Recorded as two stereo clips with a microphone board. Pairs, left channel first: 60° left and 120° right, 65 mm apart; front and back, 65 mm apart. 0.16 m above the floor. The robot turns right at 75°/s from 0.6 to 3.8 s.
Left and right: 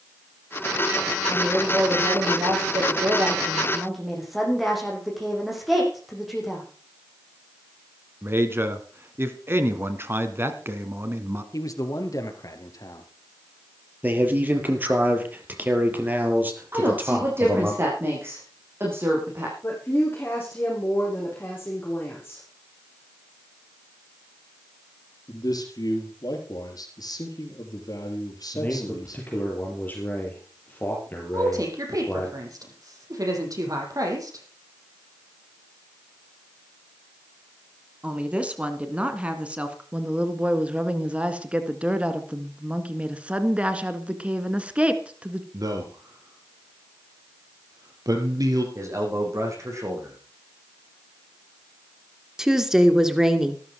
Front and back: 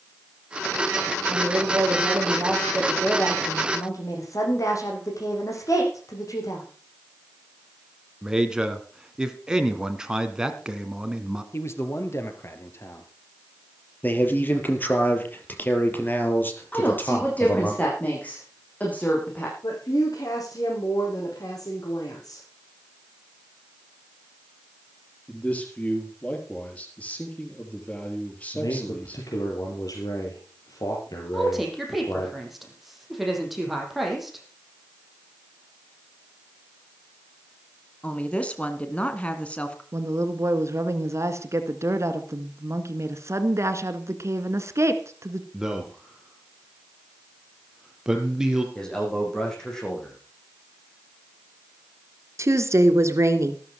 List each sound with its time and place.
1.3 s a woman speaking: 140° left, 7 m; by 6.7 s 30° right, 7 m
8.2 s a man speaking: 110° right, 1.9 m
11.5 s a man speaking: 40° left, 3 m
14.0 s a man speaking: 60° right, 3.5 m
16.7 s a woman speaking: 65° right, 8 m
19.6 s a woman speaking: straight ahead, 6.5 m
25.3 s a man speaking: 65° left, 4 m
28.5 s a man speaking: straight ahead, 4.5 m
31.3 s a woman speaking: 90° right, 6 m
38.0 s a woman speaking: 60° right, 2.0 m
39.9 s a woman speaking: straight behind, 1.8 m
45.5 s a man speaking: 100° right, 3.5 m
48.8 s a man speaking: 80° right, 8.5 m
52.4 s a woman speaking: 165° left, 2 m